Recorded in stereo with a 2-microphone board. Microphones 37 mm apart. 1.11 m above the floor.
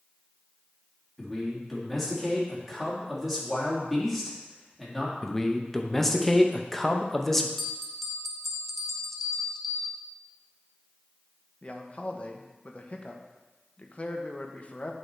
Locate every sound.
1.2 s a man speaking: 5° right (ahead or behind), 2 m
5.2 s a man speaking: 10° left (ahead or behind), 0.7 m
7.6 s a bell: 5° left (ahead or behind), 0.7 m
11.6 s a man speaking: 35° left (ahead or behind), 0.9 m